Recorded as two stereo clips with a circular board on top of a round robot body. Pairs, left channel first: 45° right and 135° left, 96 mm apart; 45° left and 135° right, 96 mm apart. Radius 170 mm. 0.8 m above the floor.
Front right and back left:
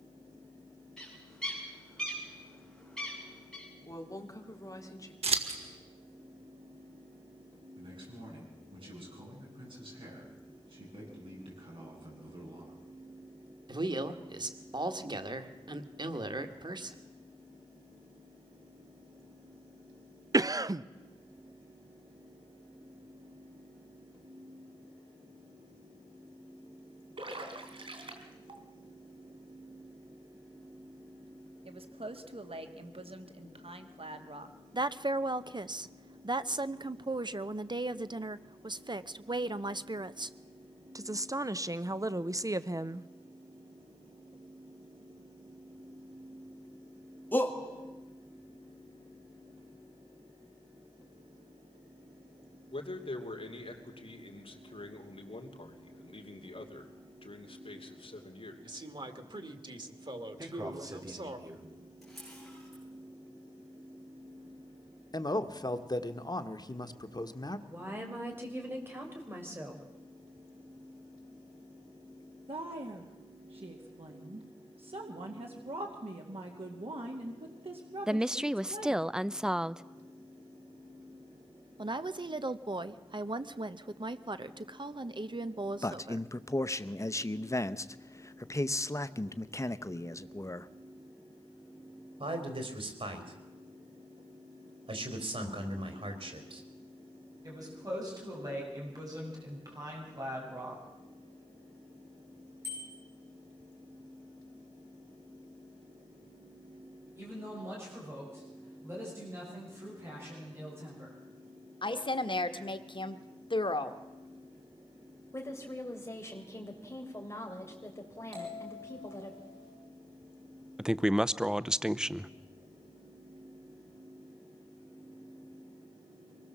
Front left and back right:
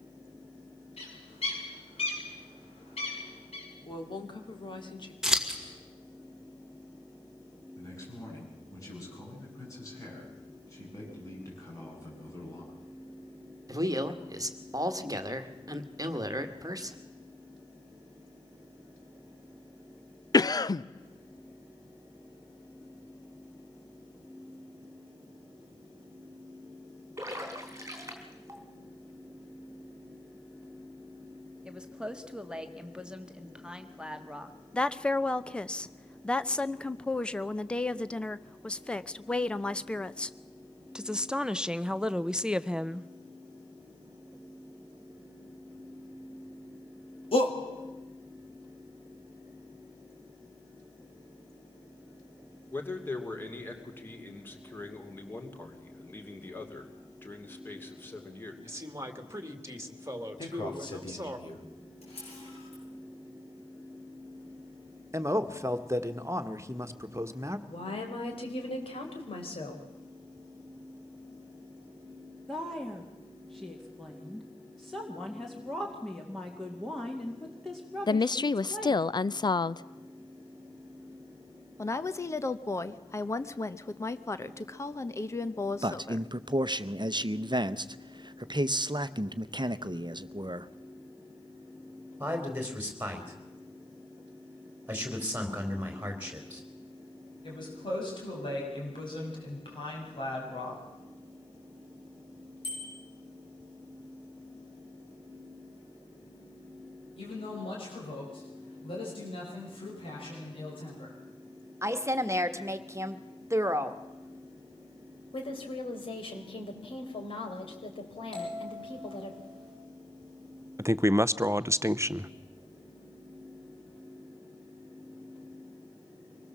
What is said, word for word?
Boil one cup of rice in chicken. The next morning, when she was combing the prince's hair, she begged leave to cut off another lock. Leo is altogether an illiterate person. It was close to a lake embosomed in pine-clad rock. That farewell kiss, that sudden composure when the day of the dinner was fixed, weighed on my spirits. 'Tis astonishing how little we see of him. Oh! Whether there were any equity in securing only one party and leaving the other during the space of seven years. You seem like a pretty decent fellow, too. Pencroft said the interview. M O felt that in honor he must propose marriage. Why am I to give an account of myself? Sire, she explained, someone has robbed me of my good wine and put this rubbish. The mystery was still unsolved. When I was a little boy, I once went with my father to call on Adrian Bolsover. But in proportion as she advanced, her pace slackened mechanically, as it were. Why do this respite? I should have sunk under my hardships. It was close to a lake embosomed in pine-clad rock. Even though much provoked, let us do nothing through passion and ill temper. I sent him there to make him thorough. With this realization came the painful knowledge that the planet and the people that had... I think we must draw a distinction.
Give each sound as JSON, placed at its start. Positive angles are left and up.
{"t": 1.0, "sound": "a bird", "azimuth_deg": 40, "distance_m": 7.0}
{"t": 3.9, "sound": "a woman speaking", "azimuth_deg": 10, "distance_m": 3.0}
{"t": 5.2, "sound": "scissors", "azimuth_deg": 140, "distance_m": 2.0}
{"t": 7.8, "sound": "a man speaking", "azimuth_deg": 105, "distance_m": 8.5}
{"t": 13.7, "sound": "a man speaking", "azimuth_deg": 175, "distance_m": 1.7}
{"t": 20.3, "sound": "a cough", "azimuth_deg": 90, "distance_m": 0.7}
{"t": 27.2, "sound": "a splash", "azimuth_deg": 165, "distance_m": 3.5}
{"t": 31.6, "sound": "a woman speaking", "azimuth_deg": 145, "distance_m": 1.8}
{"t": 34.7, "sound": "a woman speaking", "azimuth_deg": 120, "distance_m": 1.0}
{"t": 41.0, "sound": "a woman speaking", "azimuth_deg": 150, "distance_m": 0.9}
{"t": 47.3, "sound": "a shout", "azimuth_deg": 25, "distance_m": 2.5}
{"t": 52.7, "sound": "a man speaking", "azimuth_deg": -25, "distance_m": 3.0}
{"t": 58.6, "sound": "a man speaking", "azimuth_deg": 165, "distance_m": 2.0}
{"t": 60.4, "sound": "a man speaking", "azimuth_deg": 80, "distance_m": 3.5}
{"t": 62.0, "sound": "a camera shutter", "azimuth_deg": 45, "distance_m": 9.5}
{"t": 65.1, "sound": "a man speaking", "azimuth_deg": -80, "distance_m": 1.6}
{"t": 67.7, "sound": "a woman speaking", "azimuth_deg": 65, "distance_m": 3.5}
{"t": 72.5, "sound": "a woman speaking", "azimuth_deg": 135, "distance_m": 2.0}
{"t": 78.1, "sound": "a woman speaking", "azimuth_deg": 55, "distance_m": 0.7}
{"t": 81.8, "sound": "a woman speaking", "azimuth_deg": 105, "distance_m": 1.0}
{"t": 85.8, "sound": "a man speaking", "azimuth_deg": -100, "distance_m": 0.8}
{"t": 92.2, "sound": "a man speaking", "azimuth_deg": 150, "distance_m": 4.0}
{"t": 97.4, "sound": "a woman speaking", "azimuth_deg": 85, "distance_m": 6.5}
{"t": 102.6, "sound": "a bicycle bell", "azimuth_deg": 70, "distance_m": 9.0}
{"t": 107.2, "sound": "a man speaking", "azimuth_deg": 70, "distance_m": 6.5}
{"t": 111.8, "sound": "a woman speaking", "azimuth_deg": -75, "distance_m": 1.5}
{"t": 115.3, "sound": "a woman speaking", "azimuth_deg": 20, "distance_m": 3.5}
{"t": 118.3, "sound": "a bell", "azimuth_deg": 125, "distance_m": 7.5}
{"t": 120.8, "sound": "a man speaking", "azimuth_deg": -150, "distance_m": 0.8}